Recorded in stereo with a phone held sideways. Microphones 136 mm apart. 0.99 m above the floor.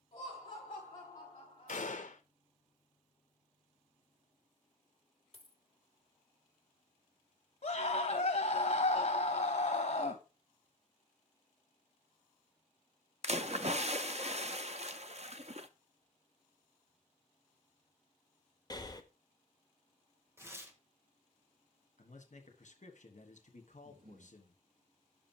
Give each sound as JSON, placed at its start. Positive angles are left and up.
{"t": 0.1, "sound": "laughter", "side_deg": 40, "distance_m": 7.0}
{"t": 1.7, "sound": "a gunshot", "side_deg": 70, "distance_m": 0.8}
{"t": 5.3, "sound": "a dropped coin", "side_deg": 45, "distance_m": 0.9}
{"t": 7.6, "sound": "a scream", "side_deg": 55, "distance_m": 0.9}
{"t": 13.2, "sound": "a splash", "side_deg": -55, "distance_m": 0.6}
{"t": 18.7, "sound": "breathing", "side_deg": 30, "distance_m": 0.8}
{"t": 20.4, "sound": "tearing paper", "side_deg": -20, "distance_m": 1.4}
{"t": 22.0, "sound": "a man speaking", "side_deg": 65, "distance_m": 1.3}
{"t": 23.9, "sound": "breathing", "side_deg": -85, "distance_m": 1.0}